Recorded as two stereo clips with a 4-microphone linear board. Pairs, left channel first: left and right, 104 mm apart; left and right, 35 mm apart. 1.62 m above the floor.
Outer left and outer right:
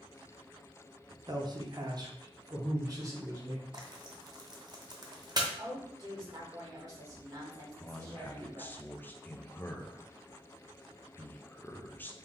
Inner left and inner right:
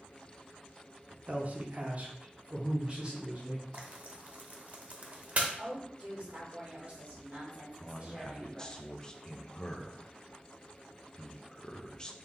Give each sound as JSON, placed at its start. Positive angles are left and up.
{"t": 1.3, "sound": "a man speaking", "side_deg": -40, "distance_m": 0.7}
{"t": 3.7, "sound": "frying", "side_deg": -40, "distance_m": 0.7}
{"t": 5.6, "sound": "a woman speaking", "side_deg": -35, "distance_m": 1.8}
{"t": 7.8, "sound": "a man speaking", "side_deg": 20, "distance_m": 0.5}